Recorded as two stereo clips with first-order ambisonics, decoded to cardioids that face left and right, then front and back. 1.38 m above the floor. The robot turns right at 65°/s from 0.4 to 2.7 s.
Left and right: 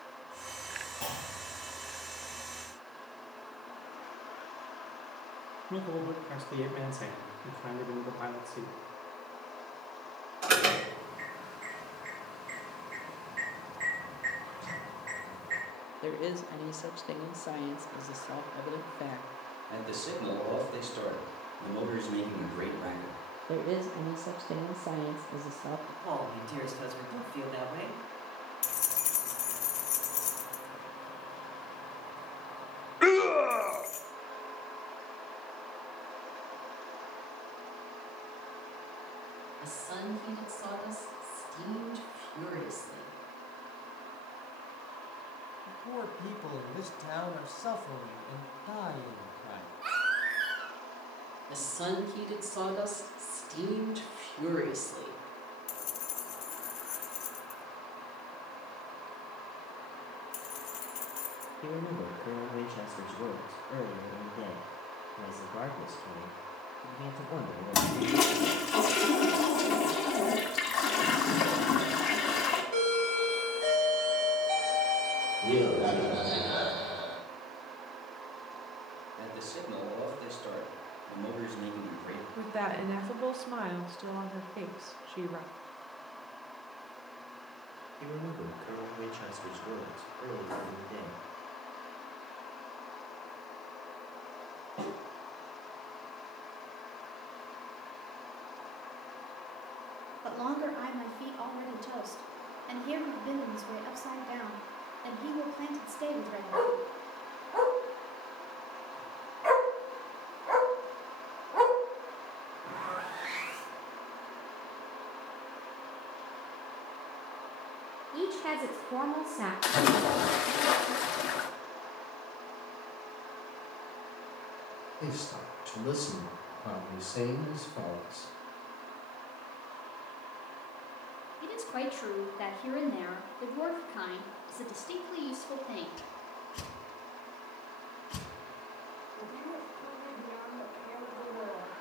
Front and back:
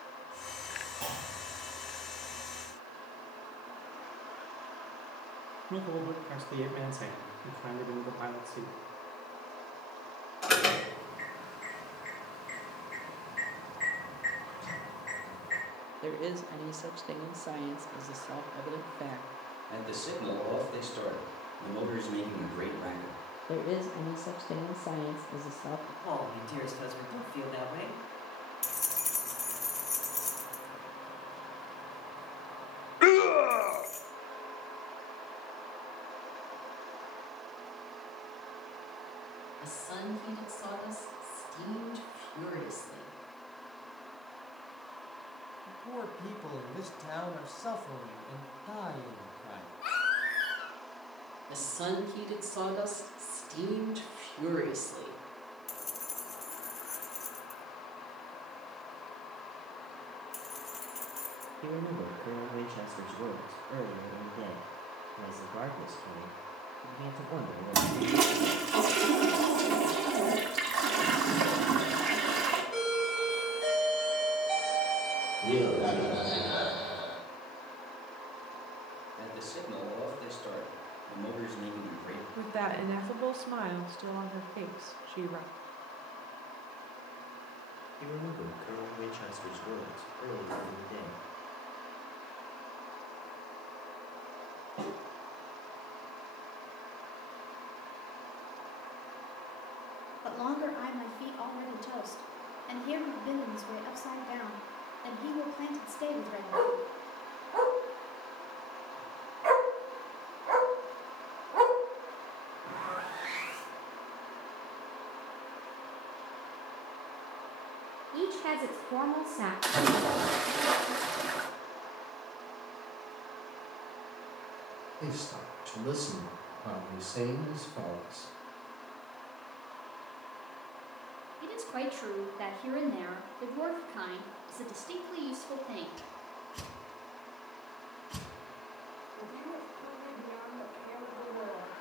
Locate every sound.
1.0 s a clunk: 140° left, 3.5 m; by 1.6 s 175° left, 3.5 m
5.7 s a man speaking: 170° right, 1.5 m
10.4 s an alarm: 100° right, 5 m
16.0 s a woman speaking: 120° left, 0.7 m
19.7 s a man speaking: 120° right, 3.5 m
23.5 s a woman speaking: 50° right, 0.6 m
26.0 s a man speaking: 60° right, 2.5 m
28.6 s keys jangling: 75° left, 1.0 m
33.0 s a scream: 10° left, 0.6 m
39.6 s a woman speaking: 65° right, 4 m
45.7 s a man speaking: 85° left, 1.0 m
49.8 s a baby crying: 40° right, 3.5 m
51.5 s a woman speaking: 140° right, 2.5 m
55.7 s keys jangling: 75° left, 0.6 m
61.6 s a man speaking: 150° left, 1.0 m
67.7 s a toilet flushing: 150° left, 1.7 m
72.7 s a doorbell: 105° right, 5 m
79.2 s a man speaking: 105° right, 2.5 m
82.3 s a woman speaking: 155° right, 1.0 m
88.0 s a man speaking: 40° right, 1.8 m
90.5 s writing: 170° right, 3 m
94.8 s a snare drum: 145° right, 5.5 m
100.2 s a woman speaking: 50° right, 1.9 m
106.5 s a dog barking: 160° right, 3 m
112.6 s a zipper: 145° right, 1.4 m
118.1 s a woman speaking: 165° right, 1.0 m
119.6 s a splash: 120° left, 0.9 m
125.0 s a man speaking: 130° left, 1.8 m
131.4 s a woman speaking: 130° left, 1.5 m
136.0 s a whoosh: 100° left, 1.8 m
139.2 s a woman speaking: 140° right, 3.5 m